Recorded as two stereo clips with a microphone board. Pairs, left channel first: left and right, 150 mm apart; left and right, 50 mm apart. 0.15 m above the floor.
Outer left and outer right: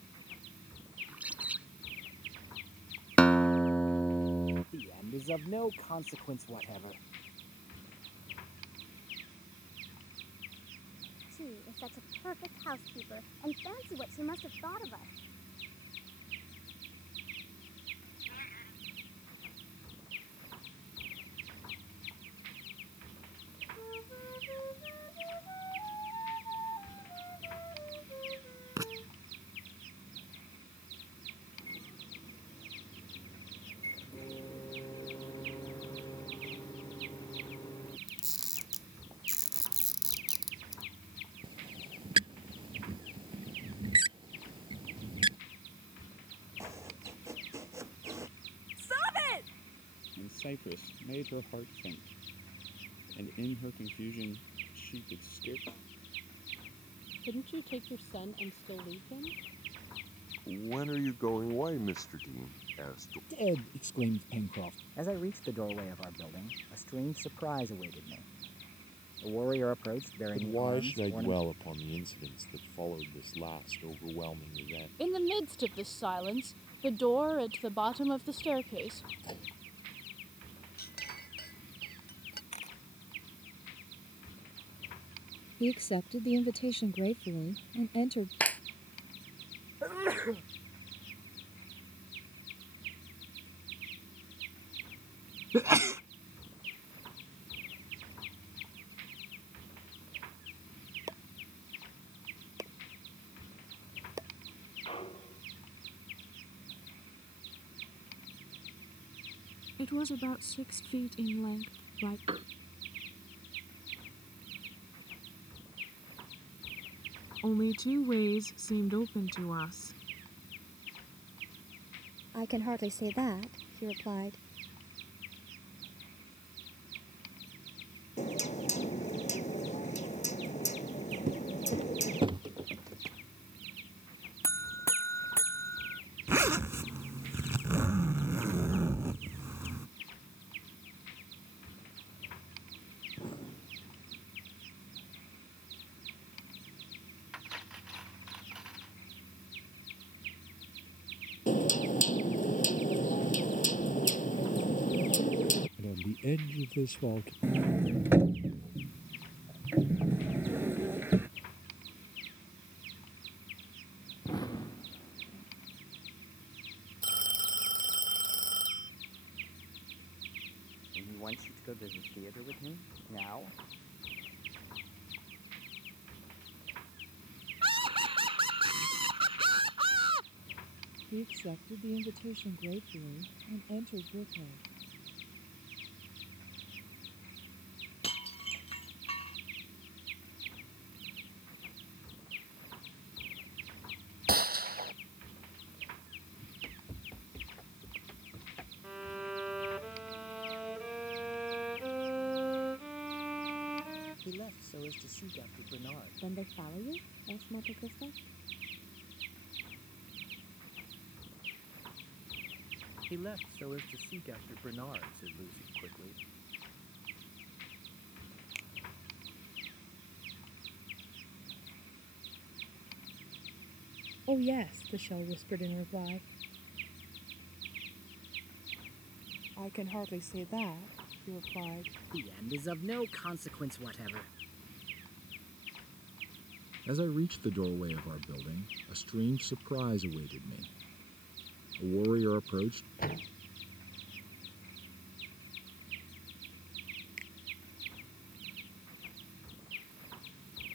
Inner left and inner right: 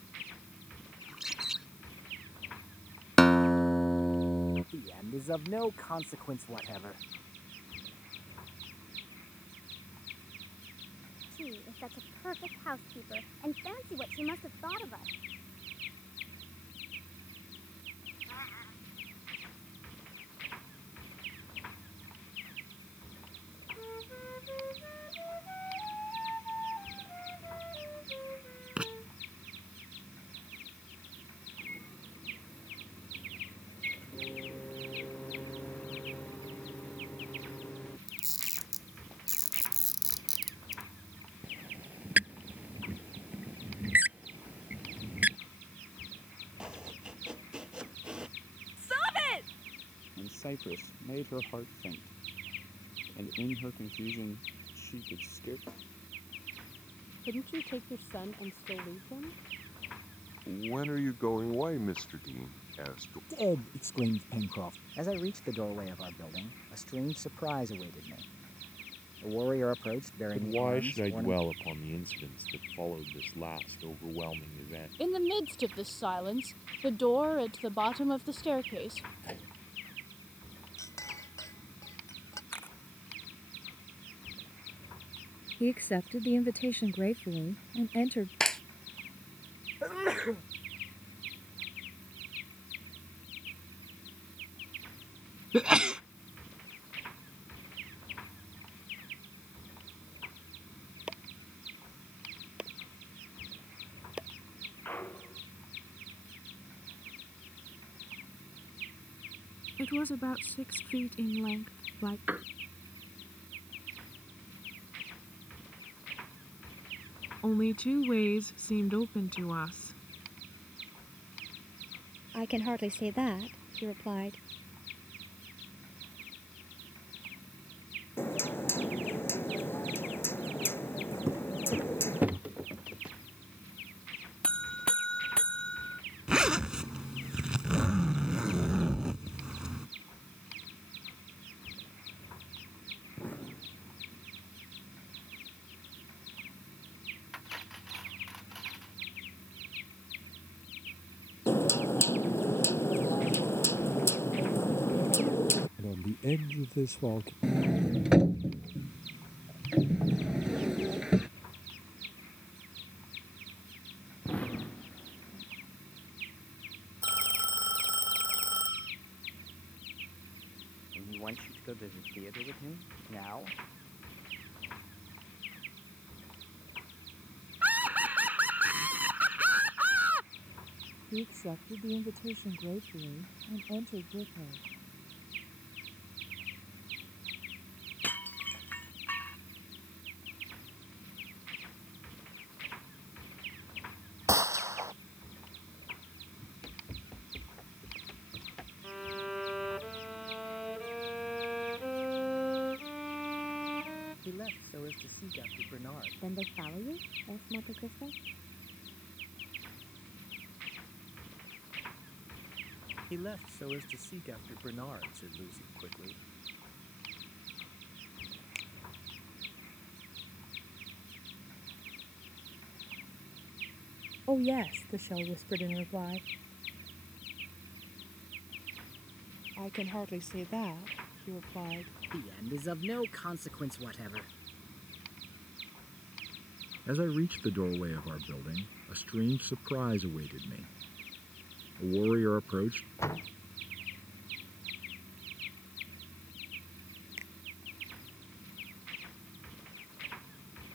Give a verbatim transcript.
The end is of no consequence whatever. She is such a perfect housekeeper, and fancy what she must have thought of us. Cypress made her heart faint, and in her confusion, she could stick. Couldn't you take your son and still leave him? When are you going away, Mister Dean? asked Ed, exclaimed Pencroft. As I reached the doorway of our building, a strange surprise awaited me. A warrior approached, bearing but why arms, should I dwell upon the incidents that followed this last overwhelming event? In the midst of this silence, the door at the bottom of the staircase He accepted the invitation gratefully and entered. It was about six feet in length, like... Only two ways seemed open to us. I can hardly say that, he replied. Edge of this vault. And he wants you to go to the theater with him now? He accepted the invitation gratefully and entered with her. He left so as to seek after Bernard. Then they follow you? asked Monte Cristo. He left so as to seek after Bernard, said Lucy quickly. Oh yes, the shell whispered in reply. I can hardly say that, he replied. The end is of no consequence whatever. As I reached the doorway of our building, a strange surprise awaited me. A warrior approached.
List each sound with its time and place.
1.0 s a bird: 10° right (ahead or behind)
3.2 s a guitar: 10° left (ahead or behind)
4.7 s a man speaking: 45° left (ahead or behind)
11.3 s a woman speaking: 20° left (ahead or behind)
18.3 s a cat meowing: 70° left (ahead or behind)
23.8 s a flute: 25° left (ahead or behind)
28.8 s writing: 20° right (ahead or behind)
31.6 s a microwave: 25° left (ahead or behind)
38.1 s a camera shutter: centre (ahead or behind)
41.4 s a squeak: 35° right (ahead or behind)
46.6 s chopping: 20° right (ahead or behind)
48.8 s a shout: 15° right (ahead or behind)
50.2 s a man speaking: 70° left (ahead or behind)
55.7 s a snare drum: 15° left (ahead or behind)
57.3 s a woman speaking: 45° left (ahead or behind)
60.5 s a man speaking: 20° left (ahead or behind)
63.3 s a man speaking: 55° left (ahead or behind)
65.0 s a man speaking: 15° left (ahead or behind)
70.3 s a man speaking: 35° left (ahead or behind)
75.0 s a woman speaking: centre (ahead or behind)
79.2 s a microwave: 30° left (ahead or behind)
80.8 s a clink: 85° left
82.5 s a camera shutter: 45° left (ahead or behind)
85.6 s a woman speaking: 35° left (ahead or behind)
88.4 s a clap: 10° left (ahead or behind)
89.8 s a sneeze: 15° right (ahead or behind)
95.5 s a sneeze: 20° right (ahead or behind)
101.1 s chopping: 20° right (ahead or behind)
104.8 s a clunk: 40° left (ahead or behind)
109.8 s a woman speaking: 35° left (ahead or behind)
112.3 s a piano: 35° right (ahead or behind)
117.4 s a woman speaking: 25° left (ahead or behind)
122.3 s a woman speaking: 20° right (ahead or behind)
128.2 s knocking: 50° left (ahead or behind)
131.3 s footsteps: 60° right (ahead or behind); by 133.2 s 20° right (ahead or behind)
134.4 s a buzzer: 15° left (ahead or behind)
136.3 s a zipper: 15° right (ahead or behind)
143.2 s an explosion: 30° left (ahead or behind)
147.3 s cutlery clinking: 5° right (ahead or behind)
151.5 s knocking: 55° left (ahead or behind)
155.8 s a man speaking: 65° left (ahead or behind)
157.4 s a sliding door: 15° right (ahead or behind)
164.2 s an explosion: 25° left (ahead or behind)
167.0 s a phone ringing: 65° right (ahead or behind)
170.9 s a man speaking: 20° left (ahead or behind)
177.6 s laughter: 35° right (ahead or behind)
181.1 s a woman speaking: 65° right (ahead or behind)
188.0 s dishes clattering: 40° left (ahead or behind)
194.3 s a gunshot: 75° right (ahead or behind)
196.4 s running footsteps: 5° left (ahead or behind)
198.8 s a violin: 5° right (ahead or behind)
204.2 s a man speaking: 35° left (ahead or behind)
206.2 s a woman speaking: 35° left (ahead or behind)
213.1 s a man speaking: 10° right (ahead or behind)
218.6 s a finger snap: centre (ahead or behind)
224.3 s a woman speaking: 60° right (ahead or behind)
229.6 s a woman speaking: 15° left (ahead or behind)
232.1 s a man speaking: centre (ahead or behind)
236.9 s a man speaking: 35° right (ahead or behind)
243.0 s a door slam: 65° left (ahead or behind)
247.2 s a finger snap: 65° right (ahead or behind)